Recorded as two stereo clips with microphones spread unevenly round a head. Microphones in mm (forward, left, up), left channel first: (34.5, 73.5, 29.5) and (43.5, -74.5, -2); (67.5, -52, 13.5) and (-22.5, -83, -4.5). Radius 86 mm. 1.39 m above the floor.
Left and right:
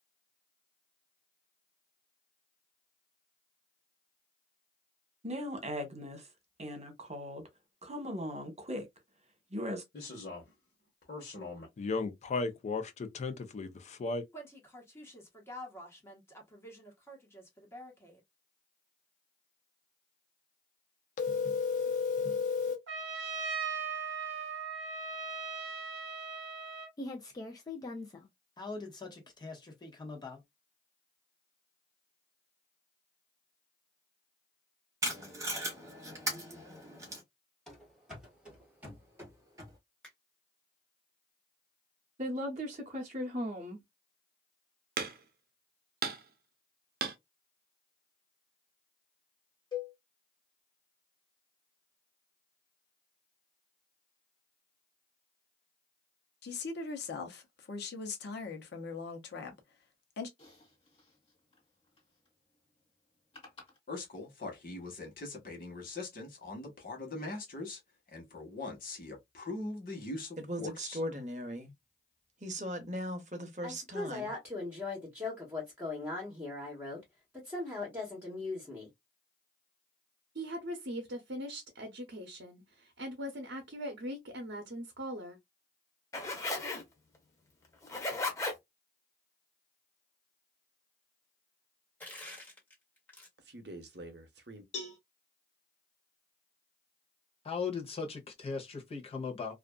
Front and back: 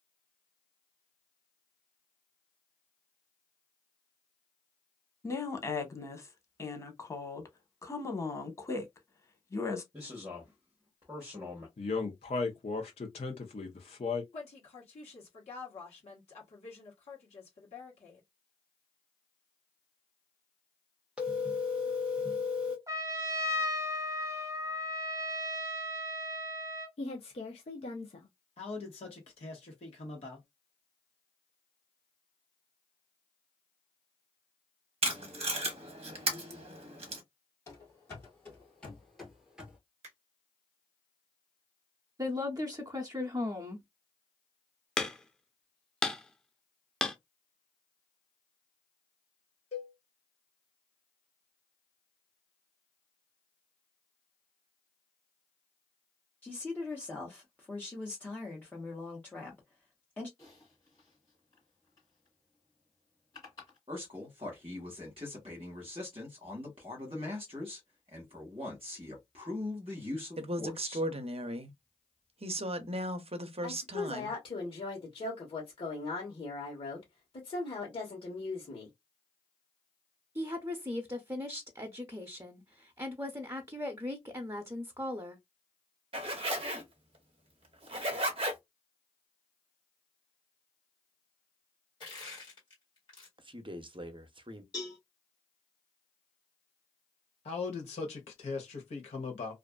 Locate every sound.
5.2 s a woman speaking: 40° right, 1.0 m
9.9 s a man speaking: 130° left, 0.9 m
11.8 s a man speaking: 55° left, 0.6 m
14.3 s a woman speaking: 20° left, 1.1 m
21.2 s a phone ringing: 110° left, 0.5 m
22.9 s a trumpet: 100° right, 0.7 m
27.0 s a woman speaking: 30° left, 0.6 m
28.6 s a man speaking: 35° left, 1.2 m
35.0 s tape being pulled: 165° right, 0.8 m
37.7 s running footsteps: 20° left, 1.8 m; by 39.8 s 80° right, 1.3 m
40.0 s a finger snap: 175° left, 0.6 m
42.2 s a woman speaking: 115° right, 0.6 m
45.0 s hammering: 65° right, 0.6 m
49.7 s a cowbell: 30° left, 1.3 m
56.4 s a woman speaking: 100° left, 0.8 m
60.4 s typing on a keyboard: 65° left, 1.9 m
63.9 s a man speaking: 140° left, 1.0 m
70.4 s a woman speaking: 140° right, 0.6 m
73.6 s a woman speaking: 10° right, 1.2 m
80.3 s a woman speaking: 100° right, 0.6 m
86.1 s a zipper: 170° left, 0.5 m
92.0 s crushing: 25° left, 1.5 m
93.4 s a man speaking: 125° right, 0.6 m
94.7 s a cowbell: 70° left, 1.2 m
97.5 s a man speaking: 40° left, 0.9 m